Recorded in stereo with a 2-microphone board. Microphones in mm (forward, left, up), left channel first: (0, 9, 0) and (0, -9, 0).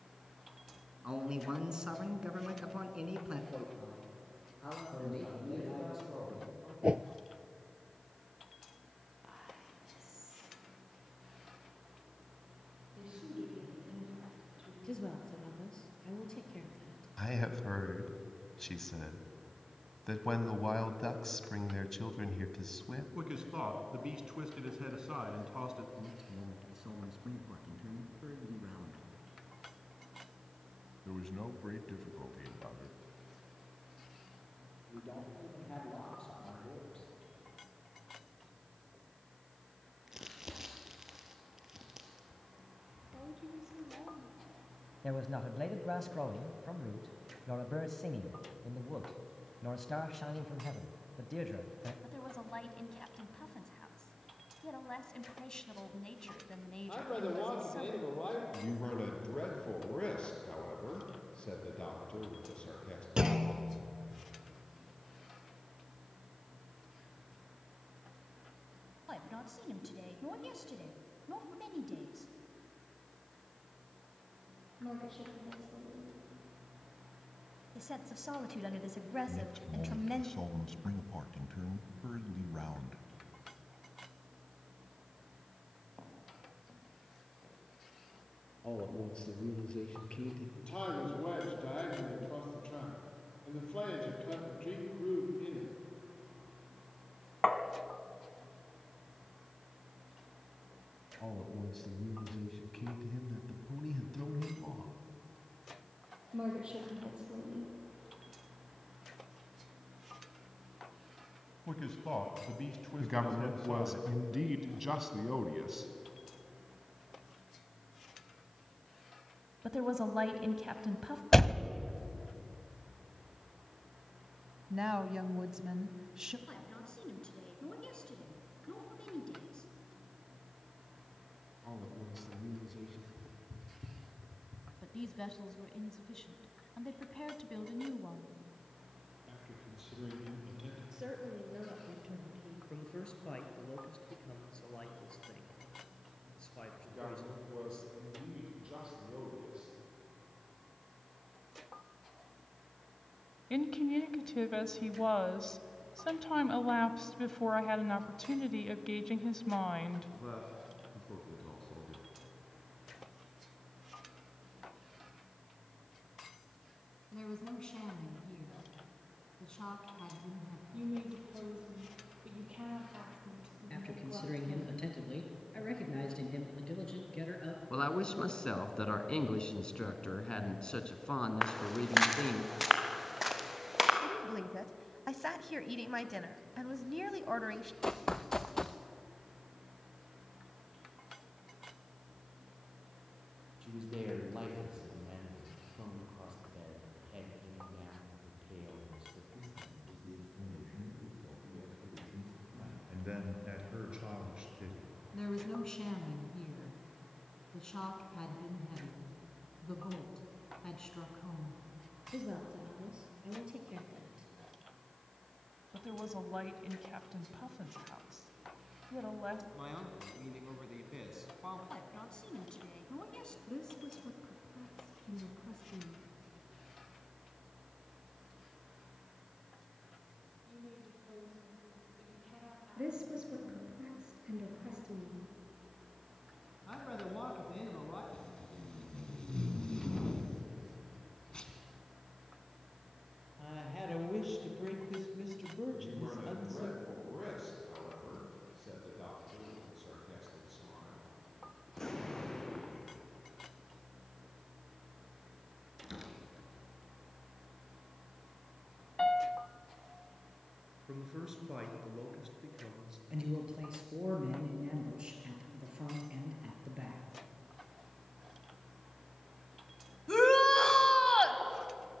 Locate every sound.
1.0 s a man speaking: 55° right (ahead or behind), 2.5 m
3.5 s a man speaking: 35° left (ahead or behind), 3.5 m
4.9 s a man speaking: 20° right (ahead or behind), 8 m
6.8 s a whoosh: 90° right, 0.7 m
9.2 s whispering: 25° right (ahead or behind), 5.5 m
13.0 s a woman speaking: 70° right (ahead or behind), 9 m
14.8 s a woman speaking: 40° left (ahead or behind), 4 m
17.2 s a man speaking: 15° left (ahead or behind), 1.8 m
23.1 s a man speaking: 45° right (ahead or behind), 3 m
26.0 s a man speaking: 35° right (ahead or behind), 2.5 m
31.1 s a man speaking: 20° left (ahead or behind), 1.4 m
34.9 s a man speaking: 55° left (ahead or behind), 8.5 m
40.1 s crumpling: 30° right (ahead or behind), 3 m
45.0 s a man speaking: 10° left (ahead or behind), 1.3 m
52.0 s a woman speaking: 40° left (ahead or behind), 1.9 m
56.9 s a man speaking: 75° left (ahead or behind), 5.5 m
58.5 s a man speaking: 70° left (ahead or behind), 5 m
63.2 s a clunk: 55° right (ahead or behind), 2.0 m
69.1 s a woman speaking: centre (ahead or behind), 1.5 m
74.8 s a woman speaking: 5° left (ahead or behind), 9.5 m
77.8 s a woman speaking: 20° right (ahead or behind), 1.5 m
79.3 s a man speaking: 20° left (ahead or behind), 1.2 m
86.0 s footsteps: 35° right (ahead or behind), 5.5 m; by 88.2 s 25° right (ahead or behind), 7 m
88.6 s a man speaking: 70° left (ahead or behind), 4 m
90.6 s a man speaking: 70° left (ahead or behind), 6.5 m
97.4 s tapping: 30° left (ahead or behind), 1.6 m
101.2 s a man speaking: 10° left (ahead or behind), 1.8 m
106.3 s a woman speaking: 60° right (ahead or behind), 6.5 m
111.7 s a man speaking: 25° left (ahead or behind), 1.6 m
113.0 s a man speaking: 20° right (ahead or behind), 1.5 m
119.6 s a woman speaking: 25° right (ahead or behind), 1.4 m
121.3 s a door slam: 25° left (ahead or behind), 0.7 m
124.7 s a woman speaking: 40° right (ahead or behind), 1.3 m
126.5 s a woman speaking: 55° left (ahead or behind), 3 m
131.6 s a man speaking: 10° right (ahead or behind), 2.5 m
133.2 s footsteps: 30° right (ahead or behind), 3 m; by 134.7 s 10° right (ahead or behind), 3 m
134.8 s a woman speaking: 25° left (ahead or behind), 1.6 m
139.3 s a man speaking: 20° right (ahead or behind), 6.5 m
140.9 s a woman speaking: 45° right (ahead or behind), 4 m
142.7 s a man speaking: 65° left (ahead or behind), 3.5 m
146.8 s a man speaking: 55° right (ahead or behind), 8.5 m
153.5 s a woman speaking: 25° left (ahead or behind), 1.0 m
160.1 s a man speaking: 30° left (ahead or behind), 3 m
167.1 s a woman speaking: 50° left (ahead or behind), 3 m
170.7 s a woman speaking: 80° right, 5.5 m
173.7 s a man speaking: 55° left (ahead or behind), 4 m
177.7 s a woman speaking: 60° left (ahead or behind), 2.5 m
181.4 s footsteps: 10° left (ahead or behind), 3 m; by 183.9 s 20° right (ahead or behind), 3.5 m
184.0 s a woman speaking: 10° left (ahead or behind), 1.1 m
187.8 s running footsteps: 35° left (ahead or behind), 1.3 m
193.6 s a man speaking: 55° right (ahead or behind), 5.5 m
199.3 s a man speaking: 15° right (ahead or behind), 7 m
202.9 s a man speaking: 70° right (ahead or behind), 4.5 m
205.1 s a woman speaking: 40° left (ahead or behind), 3 m
212.1 s a woman speaking: 75° right (ahead or behind), 4.5 m
215.7 s a woman speaking: 25° right (ahead or behind), 1.6 m
219.5 s a man speaking: 25° right (ahead or behind), 2 m
221.7 s a woman speaking: 55° left (ahead or behind), 2.5 m
223.5 s a woman speaking: 40° left (ahead or behind), 2.5 m
230.5 s a woman speaking: 5° left (ahead or behind), 9.5 m
232.8 s a woman speaking: 60° right (ahead or behind), 5 m
236.7 s a man speaking: 15° left (ahead or behind), 3 m
238.1 s tape being pulled: 60° left (ahead or behind), 2.5 m
243.4 s a woman speaking: centre (ahead or behind), 5 m
245.7 s a man speaking: 15° right (ahead or behind), 7.5 m
251.7 s an explosion: 25° left (ahead or behind), 2.5 m
255.8 s tearing paper: 15° right (ahead or behind), 4 m
259.0 s a piano: 45° left (ahead or behind), 0.9 m
260.9 s a man speaking: 35° right (ahead or behind), 4.5 m
263.1 s a man speaking: 60° right (ahead or behind), 4 m
270.1 s a shout: 30° left (ahead or behind), 1.8 m